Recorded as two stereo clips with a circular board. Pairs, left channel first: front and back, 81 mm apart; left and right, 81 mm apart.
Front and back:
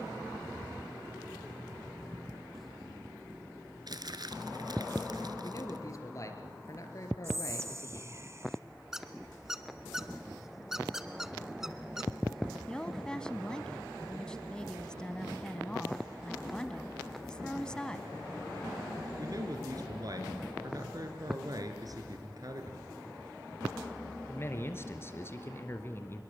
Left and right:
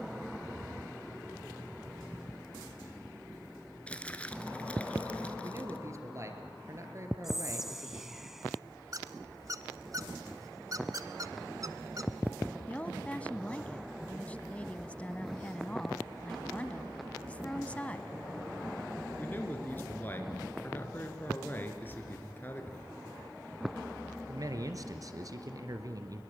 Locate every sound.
3.9 s crumpling: 160° left, 1.2 m
5.4 s a man speaking: 45° right, 3.5 m
7.2 s whispering: 175° right, 1.6 m
8.9 s a squeak: 95° right, 1.1 m
12.7 s a woman speaking: 60° left, 1.0 m
19.2 s a man speaking: 150° left, 3 m
24.3 s a man speaking: 55° right, 2.5 m